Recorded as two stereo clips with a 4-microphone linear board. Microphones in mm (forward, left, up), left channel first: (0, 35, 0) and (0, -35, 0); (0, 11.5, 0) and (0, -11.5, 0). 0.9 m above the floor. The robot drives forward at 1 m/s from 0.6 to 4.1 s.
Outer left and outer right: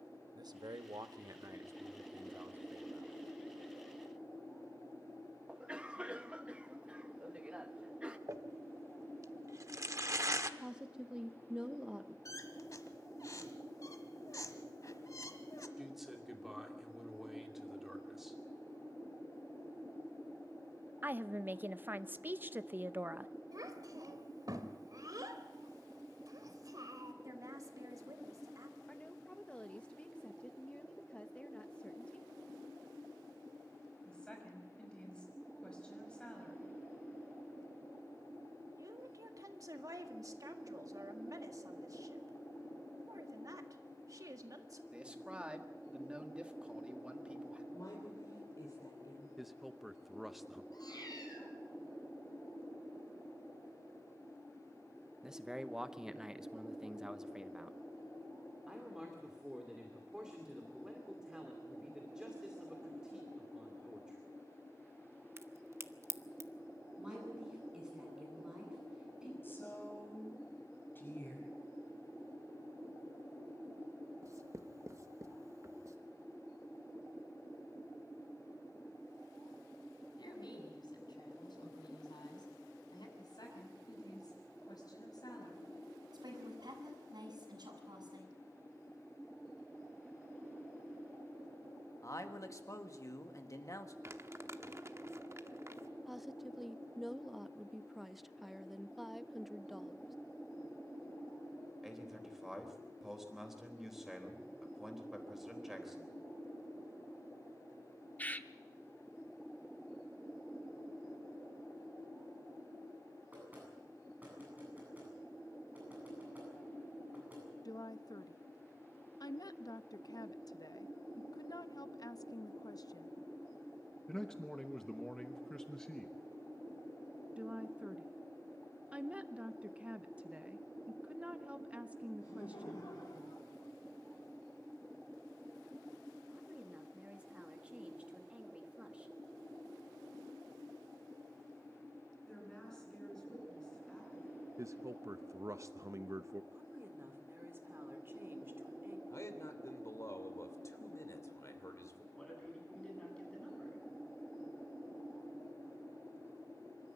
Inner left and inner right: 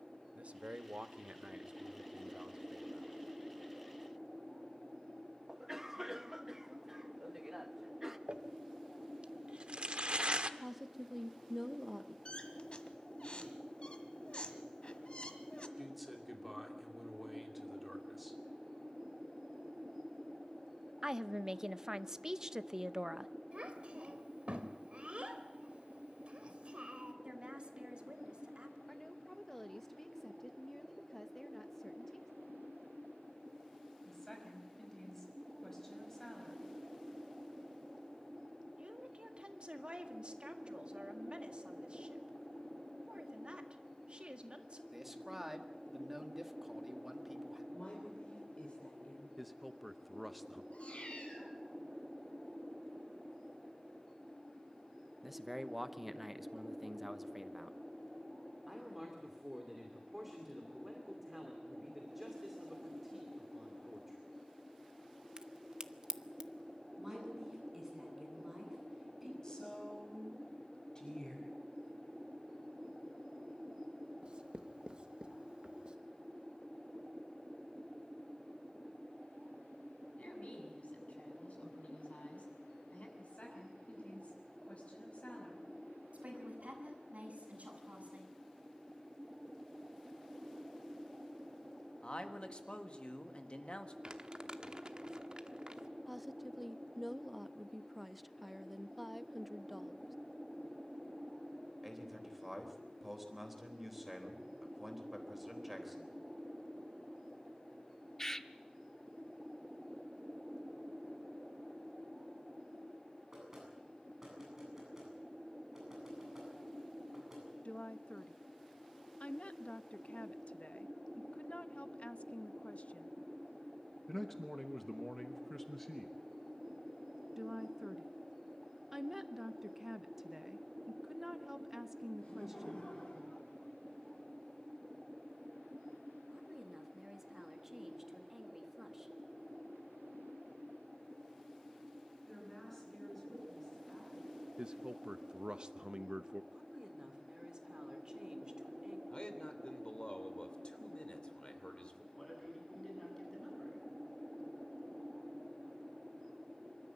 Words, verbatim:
This very walking at night is really the thing about it. Positively no lobby. Dude said goodbye and went away into the darkness. I have been making a fine speech to Theodora. Their mass bears witness to act. Are no probabilities to be accepted merely because they are not certainty? The second contains question of salary. You and your ten surviving scoundrels are a menace on this ship. More than that, she is nonsense. They ascribe the known difficulty one people have. Why is that? His helper thrust them. This very walking at night is one of the things I was afraid about. I remarked before that in proportion to the poetical talent would be the justice of a critique upon poetry. My belief is that in life, people so dear. I will expose you and denounce you. Positively, no lot would be priced higher than five hundred dollars. eighteen thirty-five, Postmaster in New Salem, appointed by President Jackson. July thirtieth. I met Doctor Cabot today. He could not help asking the question. The next morning was the morning of Christmas Eve. July thirtieth. I met Doctor Cabot today. He could not help asking the question. Oddly enough, Mary's pallor changed to an angry flush. Their mass bears witness to that. His helper thrust the hummingbird forward. Changed to an angry. I had not been below above two minutes when I heard his voice. What a pity we did not get the number.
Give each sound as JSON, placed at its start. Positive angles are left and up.
{"t": 0.3, "sound": "a man speaking", "side_deg": -75, "distance_m": 1.0}
{"t": 5.5, "sound": "a cough", "side_deg": -15, "distance_m": 0.7}
{"t": 8.3, "sound": "crumpling", "side_deg": -45, "distance_m": 0.9}
{"t": 10.6, "sound": "a woman speaking", "side_deg": -15, "distance_m": 0.9}
{"t": 12.2, "sound": "a squeak", "side_deg": 50, "distance_m": 1.3}
{"t": 15.8, "sound": "a man speaking", "side_deg": -5, "distance_m": 2.5}
{"t": 21.0, "sound": "a woman speaking", "side_deg": -30, "distance_m": 0.6}
{"t": 23.5, "sound": "a child speaking", "side_deg": -60, "distance_m": 2.5}
{"t": 27.2, "sound": "a woman speaking", "side_deg": -50, "distance_m": 2.0}
{"t": 28.9, "sound": "a woman speaking", "side_deg": 15, "distance_m": 0.6}
{"t": 34.0, "sound": "a woman speaking", "side_deg": 15, "distance_m": 6.0}
{"t": 38.8, "sound": "a woman speaking", "side_deg": -55, "distance_m": 1.8}
{"t": 44.9, "sound": "a man speaking", "side_deg": -15, "distance_m": 1.8}
{"t": 47.7, "sound": "a woman speaking", "side_deg": 50, "distance_m": 4.0}
{"t": 49.4, "sound": "a man speaking", "side_deg": -5, "distance_m": 0.7}
{"t": 50.7, "sound": "a cat meowing", "side_deg": 70, "distance_m": 3.0}
{"t": 55.2, "sound": "a man speaking", "side_deg": -10, "distance_m": 0.9}
{"t": 58.7, "sound": "a man speaking", "side_deg": -10, "distance_m": 2.5}
{"t": 65.4, "sound": "a crack", "side_deg": -40, "distance_m": 0.9}
{"t": 67.0, "sound": "a woman speaking", "side_deg": -10, "distance_m": 10.0}
{"t": 69.4, "sound": "a woman speaking", "side_deg": 30, "distance_m": 5.5}
{"t": 74.2, "sound": "writing", "side_deg": -45, "distance_m": 1.4}
{"t": 80.2, "sound": "a woman speaking", "side_deg": 85, "distance_m": 7.0}
{"t": 83.2, "sound": "a woman speaking", "side_deg": 65, "distance_m": 5.5}
{"t": 86.1, "sound": "a woman speaking", "side_deg": -75, "distance_m": 7.0}
{"t": 92.0, "sound": "a man speaking", "side_deg": 45, "distance_m": 1.7}
{"t": 94.0, "sound": "crumpling", "side_deg": -40, "distance_m": 1.0}
{"t": 96.1, "sound": "a woman speaking", "side_deg": 0, "distance_m": 0.7}
{"t": 101.8, "sound": "a man speaking", "side_deg": -5, "distance_m": 3.5}
{"t": 108.2, "sound": "a bird", "side_deg": 25, "distance_m": 0.7}
{"t": 113.3, "sound": "knocking", "side_deg": -25, "distance_m": 8.5}
{"t": 117.7, "sound": "a woman speaking", "side_deg": 60, "distance_m": 0.6}
{"t": 124.1, "sound": "a man speaking", "side_deg": 10, "distance_m": 1.0}
{"t": 127.4, "sound": "a woman speaking", "side_deg": -20, "distance_m": 0.7}
{"t": 132.2, "sound": "laughter", "side_deg": 65, "distance_m": 2.5}
{"t": 136.3, "sound": "a woman speaking", "side_deg": -20, "distance_m": 1.5}
{"t": 142.3, "sound": "a woman speaking", "side_deg": 5, "distance_m": 8.5}
{"t": 144.6, "sound": "a man speaking", "side_deg": -45, "distance_m": 0.5}
{"t": 146.5, "sound": "a woman speaking", "side_deg": -35, "distance_m": 2.0}
{"t": 149.1, "sound": "a man speaking", "side_deg": 45, "distance_m": 2.5}
{"t": 152.1, "sound": "a man speaking", "side_deg": 15, "distance_m": 9.5}